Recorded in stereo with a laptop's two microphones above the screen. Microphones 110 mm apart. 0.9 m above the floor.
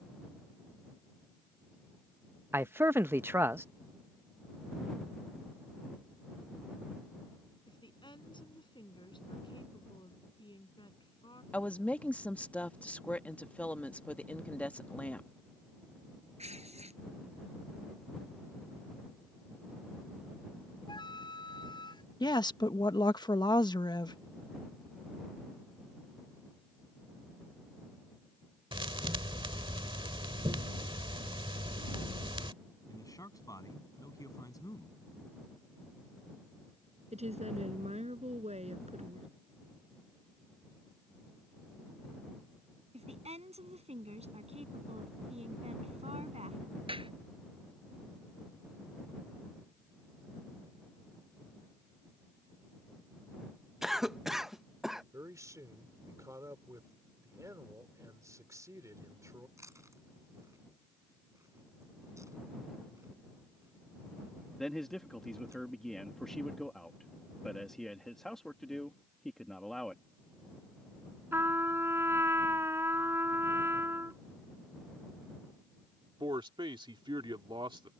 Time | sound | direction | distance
2.5 | a man speaking | 20° right (ahead or behind) | ?
7.7 | a woman speaking | 45° left (ahead or behind) | ?
11.5 | a woman speaking | 10° left (ahead or behind) | ?
16.4 | tearing paper | 75° right (ahead or behind) | ?
20.9 | a flute | 45° left (ahead or behind) | ?
22.2 | a woman speaking | 40° left (ahead or behind) | ?
28.7 | a thud | 50° right (ahead or behind) | ?
32.9 | a man speaking | 30° left (ahead or behind) | ?
37.1 | a woman speaking | 80° right | ?
42.9 | a woman speaking | 75° right (ahead or behind) | ?
46.9 | a clap | 55° right (ahead or behind) | ?
53.8 | a cough | 5° right (ahead or behind) | ?
55.1 | a man speaking | 30° right (ahead or behind) | ?
59.6 | chewing | 25° right (ahead or behind) | ?
64.6 | a man speaking | 5° left (ahead or behind) | ?
71.3 | a trumpet | 20° right (ahead or behind) | ?
76.2 | a man speaking | 45° right (ahead or behind) | ?